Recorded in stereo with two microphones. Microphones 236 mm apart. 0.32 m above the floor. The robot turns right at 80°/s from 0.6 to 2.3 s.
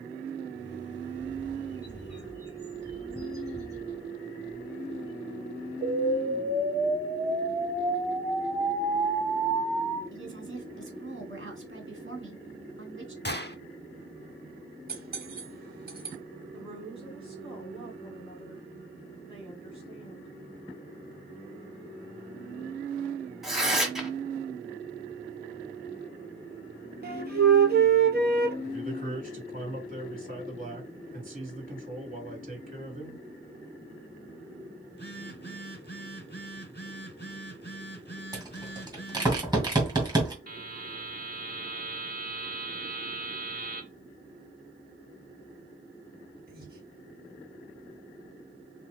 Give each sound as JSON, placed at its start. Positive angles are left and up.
{"t": 1.2, "sound": "a bird", "azimuth_deg": 105, "distance_m": 1.6}
{"t": 5.8, "sound": "an explosion", "side_deg": 0, "distance_m": 2.5}
{"t": 10.1, "sound": "a woman speaking", "side_deg": -55, "distance_m": 2.0}
{"t": 13.2, "sound": "a gunshot", "side_deg": 45, "distance_m": 0.5}
{"t": 14.9, "sound": "cutlery clinking", "side_deg": -40, "distance_m": 1.4}
{"t": 16.5, "sound": "a woman speaking", "side_deg": 20, "distance_m": 2.0}
{"t": 23.4, "sound": "tearing paper", "side_deg": 0, "distance_m": 1.7}
{"t": 27.0, "sound": "a flute", "side_deg": -45, "distance_m": 1.1}
{"t": 28.6, "sound": "a man speaking", "side_deg": -35, "distance_m": 2.5}
{"t": 34.9, "sound": "a phone buzzing", "side_deg": 45, "distance_m": 1.0}
{"t": 38.3, "sound": "a rattle", "side_deg": -15, "distance_m": 2.0}
{"t": 40.5, "sound": "a buzzer", "side_deg": -35, "distance_m": 1.1}
{"t": 46.5, "sound": "breathing", "side_deg": -40, "distance_m": 3.0}